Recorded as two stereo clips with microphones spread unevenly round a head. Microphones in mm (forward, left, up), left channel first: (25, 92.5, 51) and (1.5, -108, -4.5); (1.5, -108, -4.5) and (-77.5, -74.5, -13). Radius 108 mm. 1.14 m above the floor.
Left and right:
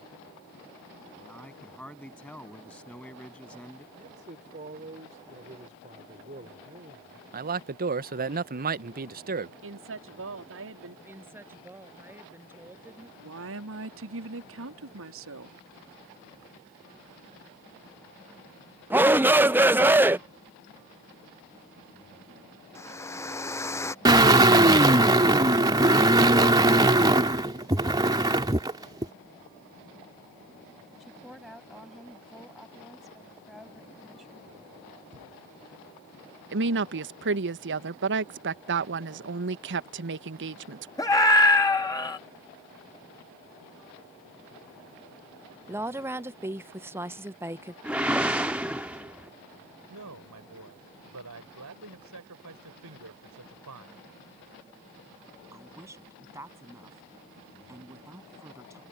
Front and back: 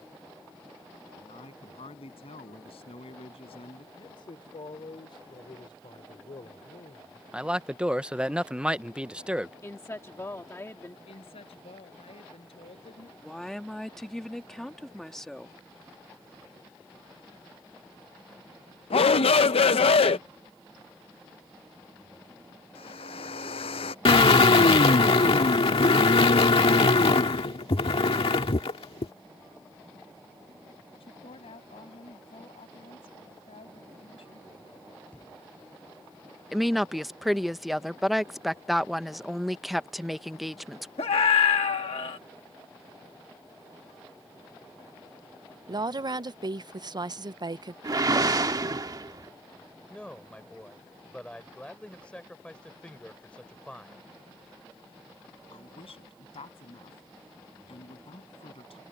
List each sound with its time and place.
1.2 s a man speaking: straight ahead
4.0 s a man speaking: 40° right
7.3 s a man speaking: 130° right
9.6 s a woman speaking: 80° right
11.1 s a woman speaking: 15° right
13.2 s a woman speaking: 110° right
18.9 s a shout: 20° right
22.8 s a hair dryer: 5° left
24.1 s a drill: 25° right
31.0 s a woman speaking: 5° right
35.1 s a thud: 95° right
36.5 s a woman speaking: 115° right
41.0 s a scream: 5° left
45.7 s a woman speaking: 170° right
47.8 s a whoosh: 160° left
49.9 s a man speaking: 100° right
55.5 s a woman speaking: 20° right